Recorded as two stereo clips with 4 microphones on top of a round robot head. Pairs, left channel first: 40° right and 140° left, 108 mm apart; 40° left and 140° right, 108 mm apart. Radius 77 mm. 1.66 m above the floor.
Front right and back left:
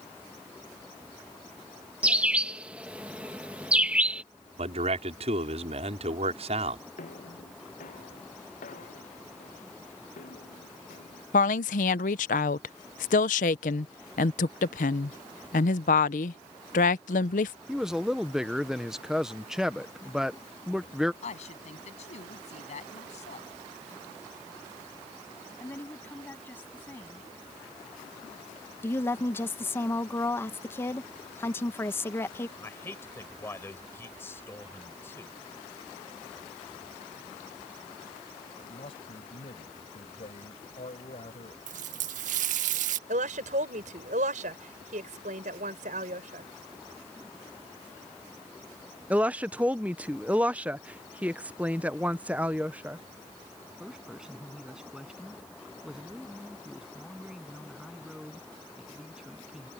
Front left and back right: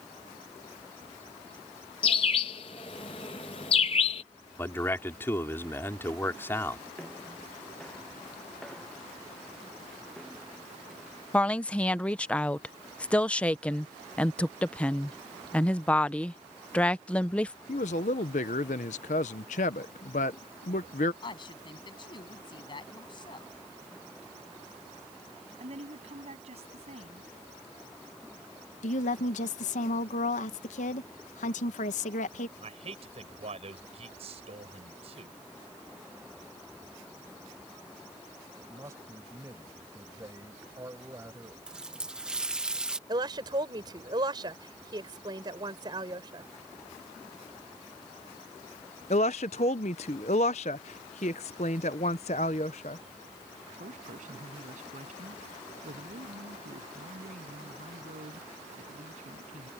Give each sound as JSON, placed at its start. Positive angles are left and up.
{"t": 2.0, "sound": "a bird", "azimuth_deg": 70}
{"t": 4.6, "sound": "a man speaking", "azimuth_deg": 110}
{"t": 7.0, "sound": "footsteps", "azimuth_deg": -40}
{"t": 11.3, "sound": "a woman speaking", "azimuth_deg": -40}
{"t": 17.7, "sound": "a man speaking", "azimuth_deg": 60}
{"t": 21.2, "sound": "a woman speaking", "azimuth_deg": -10}
{"t": 25.6, "sound": "a woman speaking", "azimuth_deg": -110}
{"t": 28.8, "sound": "a woman speaking", "azimuth_deg": 35}
{"t": 32.6, "sound": "a man speaking", "azimuth_deg": -105}
{"t": 38.6, "sound": "a man speaking", "azimuth_deg": -75}
{"t": 41.7, "sound": "a running tap", "azimuth_deg": 135}
{"t": 43.1, "sound": "a woman speaking", "azimuth_deg": 165}
{"t": 49.1, "sound": "a woman speaking", "azimuth_deg": 65}
{"t": 53.7, "sound": "a man speaking", "azimuth_deg": -130}